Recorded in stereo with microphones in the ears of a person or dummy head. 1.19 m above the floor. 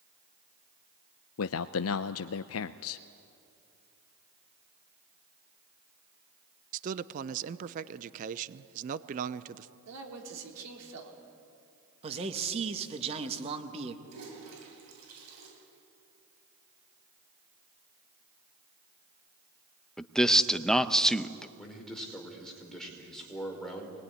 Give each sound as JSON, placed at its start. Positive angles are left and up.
{"t": 1.4, "sound": "a man speaking", "side_deg": 70, "distance_m": 0.6}
{"t": 6.7, "sound": "a man speaking", "side_deg": -40, "distance_m": 0.5}
{"t": 9.8, "sound": "a man speaking", "side_deg": -80, "distance_m": 3.5}
{"t": 12.0, "sound": "a man speaking", "side_deg": -35, "distance_m": 1.9}
{"t": 14.1, "sound": "a toilet flushing", "side_deg": -85, "distance_m": 9.5}
{"t": 20.0, "sound": "a man speaking", "side_deg": 0, "distance_m": 0.8}
{"t": 21.6, "sound": "a man speaking", "side_deg": 5, "distance_m": 4.0}